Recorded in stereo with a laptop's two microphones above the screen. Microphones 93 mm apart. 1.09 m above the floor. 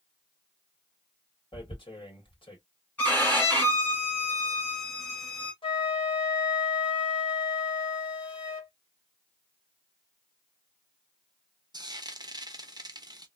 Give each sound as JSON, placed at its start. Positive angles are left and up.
{"t": 1.5, "sound": "tearing paper", "side_deg": 70, "distance_m": 1.5}
{"t": 3.0, "sound": "a violin", "side_deg": 20, "distance_m": 1.9}
{"t": 5.6, "sound": "a flute", "side_deg": 70, "distance_m": 1.4}
{"t": 11.7, "sound": "frying", "side_deg": -50, "distance_m": 0.6}